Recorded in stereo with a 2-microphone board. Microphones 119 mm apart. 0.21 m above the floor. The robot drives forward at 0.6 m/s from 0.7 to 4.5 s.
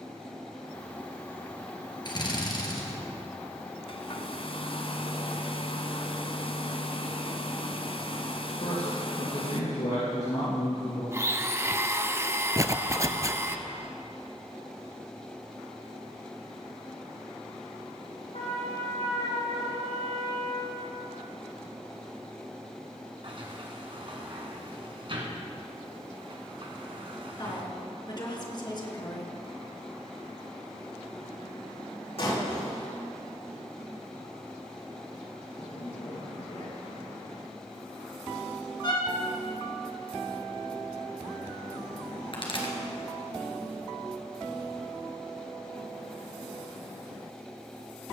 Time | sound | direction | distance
2.0 | a drill | 40° left (ahead or behind) | 2.5 m
3.9 | a hair dryer | 50° left (ahead or behind) | 1.2 m
8.6 | a man speaking | 70° left (ahead or behind) | 4 m
11.1 | a blender | 20° right (ahead or behind) | 0.7 m
12.6 | a zipper | 25° right (ahead or behind) | 0.8 m
18.3 | a trumpet | 65° left (ahead or behind) | 4 m
23.2 | a sliding door | 45° right (ahead or behind) | 2 m
27.4 | a woman speaking | 40° left (ahead or behind) | 3 m
32.2 | breaking glass | 55° left (ahead or behind) | 6 m
35.5 | a man speaking | 65° left (ahead or behind) | 5 m
38.8 | a violin | 40° left (ahead or behind) | 3 m
42.3 | a pop | 50° left (ahead or behind) | 2.5 m